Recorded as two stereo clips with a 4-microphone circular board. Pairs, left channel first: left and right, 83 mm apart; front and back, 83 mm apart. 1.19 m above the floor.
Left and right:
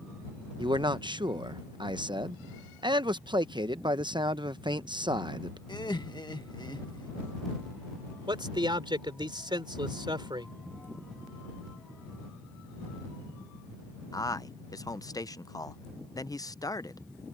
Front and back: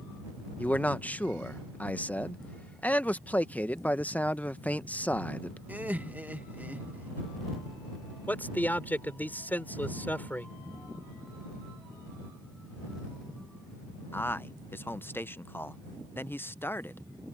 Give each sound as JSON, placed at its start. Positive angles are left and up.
{"t": 0.6, "sound": "a man speaking", "azimuth_deg": -70}
{"t": 5.7, "sound": "laughter", "azimuth_deg": 110}
{"t": 8.3, "sound": "a man speaking", "azimuth_deg": -65}
{"t": 14.1, "sound": "a man speaking", "azimuth_deg": 60}